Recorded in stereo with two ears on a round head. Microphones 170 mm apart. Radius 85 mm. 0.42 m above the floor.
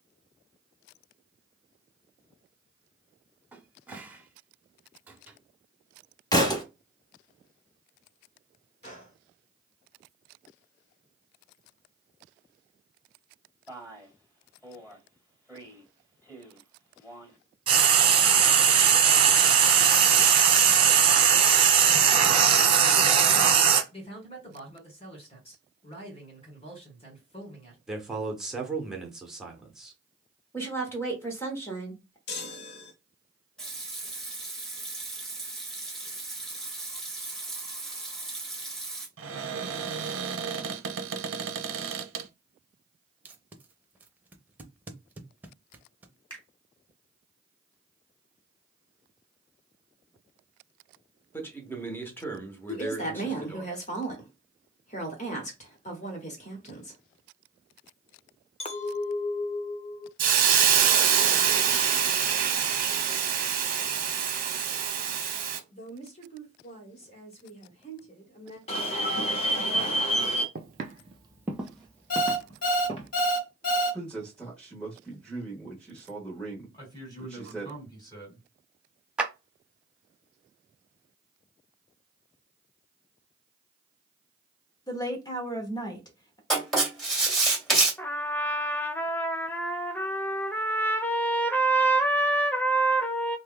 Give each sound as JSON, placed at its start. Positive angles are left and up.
{"t": 3.5, "sound": "a cupboard door", "side_deg": -10, "distance_m": 0.6}
{"t": 6.3, "sound": "a thud", "side_deg": 20, "distance_m": 1.4}
{"t": 8.8, "sound": "a gunshot", "side_deg": 45, "distance_m": 1.9}
{"t": 13.7, "sound": "a man speaking", "side_deg": 10, "distance_m": 1.8}
{"t": 17.7, "sound": "frying", "side_deg": -30, "distance_m": 0.9}
{"t": 23.9, "sound": "a man speaking", "side_deg": 30, "distance_m": 1.7}
{"t": 27.9, "sound": "a man speaking", "side_deg": -5, "distance_m": 1.0}
{"t": 30.5, "sound": "a woman speaking", "side_deg": 15, "distance_m": 1.2}
{"t": 32.3, "sound": "a chime", "side_deg": 60, "distance_m": 0.8}
{"t": 33.6, "sound": "a running tap", "side_deg": 5, "distance_m": 1.1}
{"t": 39.2, "sound": "a cupboard door", "side_deg": -75, "distance_m": 0.8}
{"t": 43.2, "sound": "tape being pulled", "side_deg": -10, "distance_m": 0.5}
{"t": 46.3, "sound": "a finger snap", "side_deg": 10, "distance_m": 2.0}
{"t": 51.3, "sound": "a man speaking", "side_deg": 10, "distance_m": 0.9}
{"t": 52.7, "sound": "a woman speaking", "side_deg": 40, "distance_m": 1.3}
{"t": 58.6, "sound": "a clink", "side_deg": 35, "distance_m": 0.5}
{"t": 60.2, "sound": "a hiss", "side_deg": -45, "distance_m": 0.9}
{"t": 65.7, "sound": "a woman speaking", "side_deg": 35, "distance_m": 1.6}
{"t": 68.7, "sound": "an alarm", "side_deg": 35, "distance_m": 0.9}
{"t": 70.5, "sound": "footsteps", "side_deg": -55, "distance_m": 0.7}
{"t": 72.1, "sound": "an alarm clock", "side_deg": 45, "distance_m": 1.6}
{"t": 73.9, "sound": "a man speaking", "side_deg": 5, "distance_m": 1.1}
{"t": 76.7, "sound": "a man speaking", "side_deg": 20, "distance_m": 2.0}
{"t": 79.2, "sound": "a clap", "side_deg": -5, "distance_m": 0.5}
{"t": 84.9, "sound": "a woman speaking", "side_deg": 20, "distance_m": 1.0}
{"t": 86.5, "sound": "writing", "side_deg": 5, "distance_m": 2.0}
{"t": 88.0, "sound": "a trumpet", "side_deg": 10, "distance_m": 0.5}